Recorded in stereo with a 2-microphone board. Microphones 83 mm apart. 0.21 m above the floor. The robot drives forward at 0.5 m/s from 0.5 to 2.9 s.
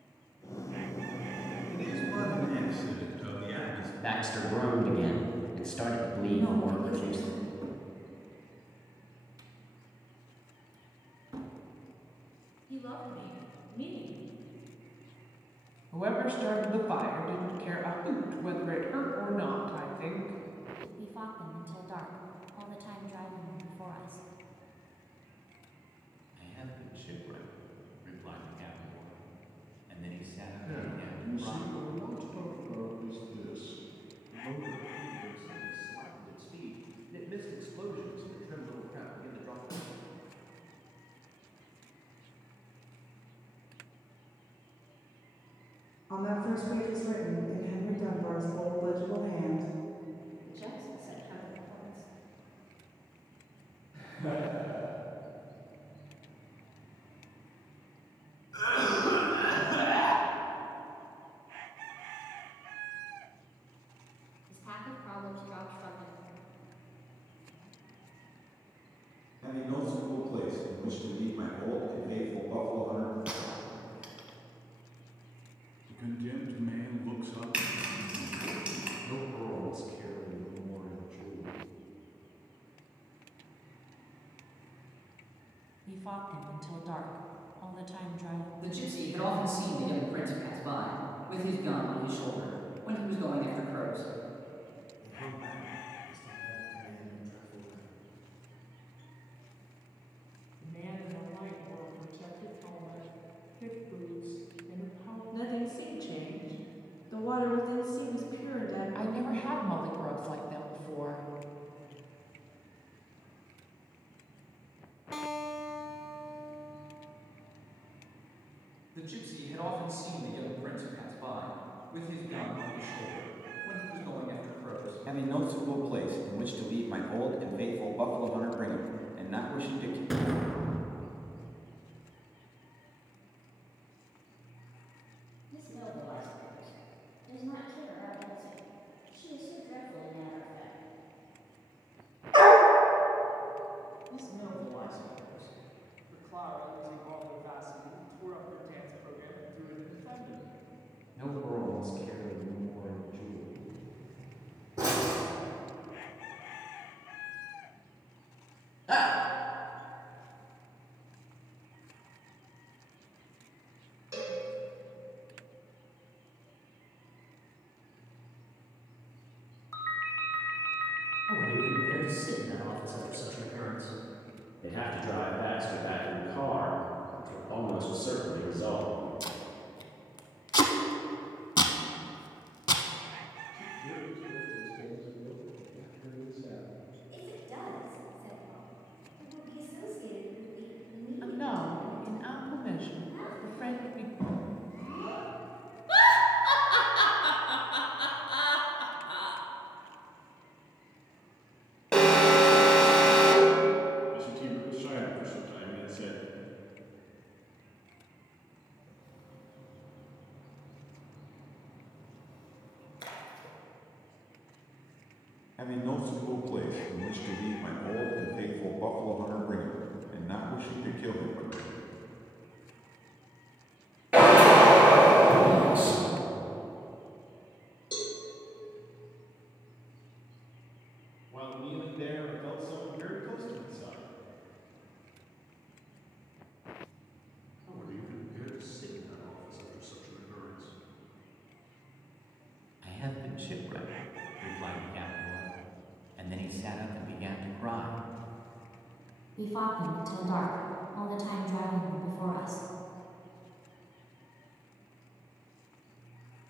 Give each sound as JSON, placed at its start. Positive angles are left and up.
{"t": 1.7, "sound": "a man speaking", "side_deg": -5, "distance_m": 2.0}
{"t": 4.0, "sound": "a man speaking", "side_deg": 10, "distance_m": 1.0}
{"t": 6.2, "sound": "a woman speaking", "side_deg": 15, "distance_m": 2.5}
{"t": 7.6, "sound": "a cupboard door", "side_deg": -55, "distance_m": 0.8}
{"t": 12.7, "sound": "a woman speaking", "side_deg": 25, "distance_m": 2.5}
{"t": 15.9, "sound": "a woman speaking", "side_deg": -20, "distance_m": 1.3}
{"t": 21.0, "sound": "a woman speaking", "side_deg": -25, "distance_m": 1.0}
{"t": 26.4, "sound": "a man speaking", "side_deg": -20, "distance_m": 1.5}
{"t": 30.6, "sound": "a man speaking", "side_deg": -20, "distance_m": 1.2}
{"t": 34.3, "sound": "a man speaking", "side_deg": -25, "distance_m": 1.0}
{"t": 39.7, "sound": "a snare drum", "side_deg": 50, "distance_m": 2.0}
{"t": 46.1, "sound": "a woman speaking", "side_deg": 45, "distance_m": 2.0}
{"t": 50.5, "sound": "a woman speaking", "side_deg": -25, "distance_m": 1.6}
{"t": 53.9, "sound": "laughter", "side_deg": 10, "distance_m": 2.0}
{"t": 58.5, "sound": "a cough", "side_deg": 55, "distance_m": 1.6}
{"t": 64.5, "sound": "a woman speaking", "side_deg": 20, "distance_m": 1.7}
{"t": 69.4, "sound": "a man speaking", "side_deg": -35, "distance_m": 2.5}
{"t": 73.3, "sound": "a gunshot", "side_deg": -15, "distance_m": 0.8}
{"t": 75.9, "sound": "a man speaking", "side_deg": -30, "distance_m": 1.2}
{"t": 77.5, "sound": "typing on a keyboard", "side_deg": -15, "distance_m": 1.4}
{"t": 79.0, "sound": "a man speaking", "side_deg": -10, "distance_m": 2.0}
{"t": 85.9, "sound": "a woman speaking", "side_deg": 0, "distance_m": 1.0}
{"t": 88.6, "sound": "a man speaking", "side_deg": -30, "distance_m": 2.5}
{"t": 95.0, "sound": "a man speaking", "side_deg": 55, "distance_m": 2.5}
{"t": 100.6, "sound": "a woman speaking", "side_deg": 20, "distance_m": 1.9}
{"t": 105.3, "sound": "a woman speaking", "side_deg": 55, "distance_m": 1.9}
{"t": 109.0, "sound": "a woman speaking", "side_deg": 15, "distance_m": 1.0}
{"t": 115.1, "sound": "a guitar", "side_deg": -5, "distance_m": 0.6}
{"t": 119.0, "sound": "a man speaking", "side_deg": -35, "distance_m": 1.6}
{"t": 125.1, "sound": "a man speaking", "side_deg": -20, "distance_m": 1.1}
{"t": 130.1, "sound": "an explosion", "side_deg": 0, "distance_m": 0.6}
{"t": 135.5, "sound": "a woman speaking", "side_deg": 30, "distance_m": 1.7}
{"t": 142.3, "sound": "a dog barking", "side_deg": -80, "distance_m": 1.2}
{"t": 144.1, "sound": "a woman speaking", "side_deg": 40, "distance_m": 1.8}
{"t": 146.1, "sound": "a woman speaking", "side_deg": -40, "distance_m": 1.3}
{"t": 151.2, "sound": "a man speaking", "side_deg": 15, "distance_m": 1.3}
{"t": 153.6, "sound": "a pop", "side_deg": -40, "distance_m": 2.5}
{"t": 158.9, "sound": "a shout", "side_deg": 10, "distance_m": 1.5}
{"t": 164.1, "sound": "a cowbell", "side_deg": -40, "distance_m": 2.5}
{"t": 169.7, "sound": "a ringtone", "side_deg": 30, "distance_m": 0.9}
{"t": 171.3, "sound": "a man speaking", "side_deg": -30, "distance_m": 1.8}
{"t": 174.6, "sound": "a man speaking", "side_deg": 50, "distance_m": 2.0}
{"t": 179.2, "sound": "tape being pulled", "side_deg": 60, "distance_m": 0.6}
{"t": 183.5, "sound": "a man speaking", "side_deg": 5, "distance_m": 1.9}
{"t": 187.1, "sound": "a woman speaking", "side_deg": -35, "distance_m": 1.9}
{"t": 191.2, "sound": "a woman speaking", "side_deg": 15, "distance_m": 1.0}
{"t": 193.1, "sound": "a child speaking", "side_deg": 25, "distance_m": 1.3}
{"t": 195.9, "sound": "a giggle", "side_deg": 80, "distance_m": 0.8}
{"t": 201.9, "sound": "an alarm", "side_deg": 10, "distance_m": 0.8}
{"t": 204.1, "sound": "a man speaking", "side_deg": -10, "distance_m": 2.0}
{"t": 208.9, "sound": "a splash", "side_deg": 70, "distance_m": 1.5}
{"t": 215.6, "sound": "a man speaking", "side_deg": 25, "distance_m": 1.1}
{"t": 221.5, "sound": "snoring", "side_deg": 20, "distance_m": 2.5}
{"t": 224.1, "sound": "a drill", "side_deg": -20, "distance_m": 2.5}
{"t": 227.9, "sound": "a cowbell", "side_deg": 70, "distance_m": 1.7}
{"t": 231.3, "sound": "a man speaking", "side_deg": 10, "distance_m": 1.4}
{"t": 237.7, "sound": "a man speaking", "side_deg": -25, "distance_m": 1.4}
{"t": 242.8, "sound": "a man speaking", "side_deg": -25, "distance_m": 1.0}
{"t": 249.4, "sound": "a woman speaking", "side_deg": 45, "distance_m": 2.0}